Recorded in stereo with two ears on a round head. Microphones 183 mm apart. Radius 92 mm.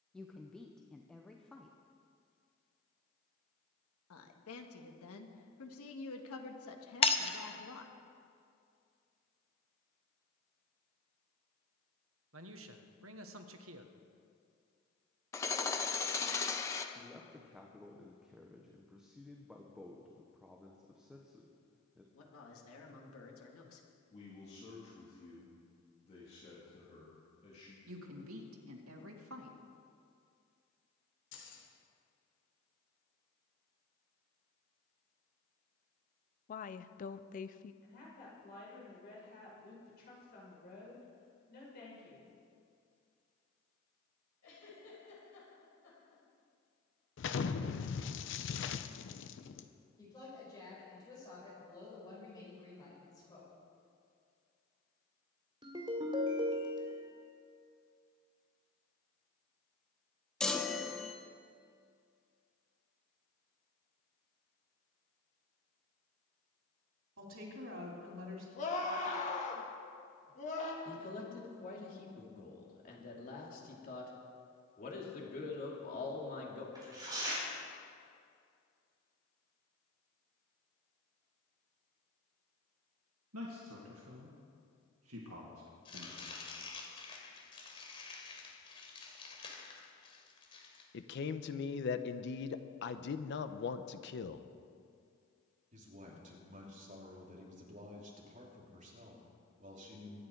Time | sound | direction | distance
0.1 | a woman speaking | 5° left (ahead or behind) | 0.7 m
4.1 | a woman speaking | 80° left | 1.6 m
7.0 | breaking glass | 30° left (ahead or behind) | 0.8 m
12.3 | a man speaking | 75° right (ahead or behind) | 1.2 m
15.3 | hammering | 15° left (ahead or behind) | 0.9 m
16.9 | a man speaking | 5° right (ahead or behind) | 1.2 m
22.1 | a man speaking | 80° left | 2.5 m
24.1 | a man speaking | 35° left (ahead or behind) | 3 m
27.9 | a woman speaking | 80° right | 2 m
31.3 | keys jangling | 65° left (ahead or behind) | 3.5 m
36.5 | a woman speaking | 40° left (ahead or behind) | 0.6 m
37.8 | a woman speaking | 55° left (ahead or behind) | 6 m
44.4 | a giggle | 85° left | 5.5 m
47.2 | an explosion | 65° left (ahead or behind) | 0.8 m
50.0 | a woman speaking | 20° left (ahead or behind) | 5 m
55.6 | a ringtone | 25° right (ahead or behind) | 2.0 m
60.4 | a chime | 5° left (ahead or behind) | 0.8 m
67.2 | a woman speaking | 75° right (ahead or behind) | 3 m
68.6 | a scream | 40° left (ahead or behind) | 2 m
70.8 | a man speaking | 45° left (ahead or behind) | 3 m
76.8 | tearing paper | 20° right (ahead or behind) | 4.5 m
83.3 | a man speaking | 85° right | 2.0 m
85.8 | chopping | 25° left (ahead or behind) | 2.5 m
90.9 | a man speaking | 60° left (ahead or behind) | 0.8 m
95.7 | a man speaking | 35° right (ahead or behind) | 3 m